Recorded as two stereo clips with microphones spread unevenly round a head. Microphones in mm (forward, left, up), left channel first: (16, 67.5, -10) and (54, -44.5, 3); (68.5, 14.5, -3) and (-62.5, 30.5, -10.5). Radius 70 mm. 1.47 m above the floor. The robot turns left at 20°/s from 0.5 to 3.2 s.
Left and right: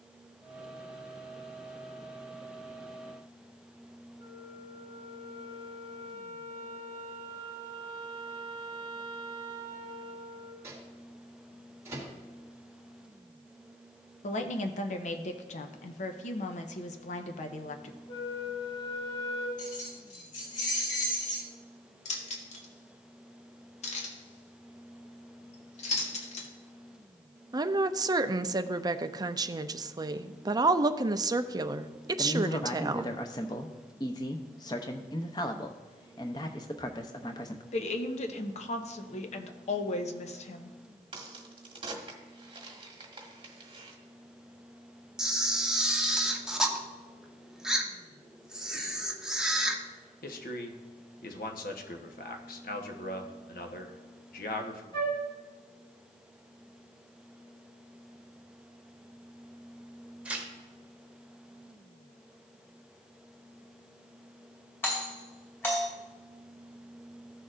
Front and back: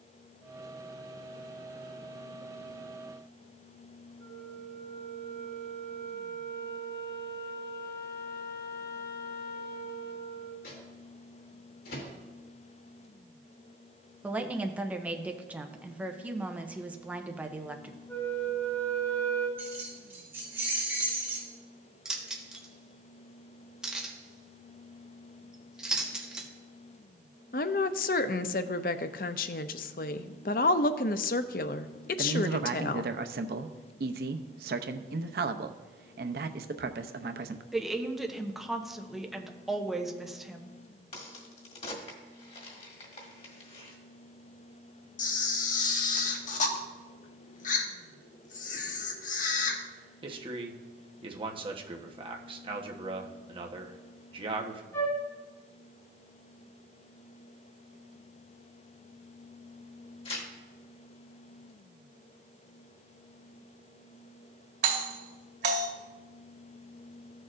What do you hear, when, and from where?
4.2 s a flute: 60° right, 1.4 m
10.6 s a microwave: 5° right, 3 m
14.2 s a woman speaking: 90° left, 0.8 m
18.1 s a flute: 65° left, 3 m
19.6 s keys jangling: 100° left, 3.5 m
22.1 s keys jangling: 85° left, 1.6 m
27.5 s a woman speaking: 15° right, 0.5 m
32.2 s a man speaking: 170° left, 0.7 m
37.7 s a woman speaking: 85° left, 1.0 m
41.1 s a crack: 40° right, 1.6 m
45.2 s a camera shutter: 15° left, 1.1 m
50.2 s a man speaking: 120° left, 1.1 m
54.9 s a flute: 60° left, 4 m
60.2 s tearing paper: 5° right, 1.5 m
64.8 s a doorbell: 175° right, 2 m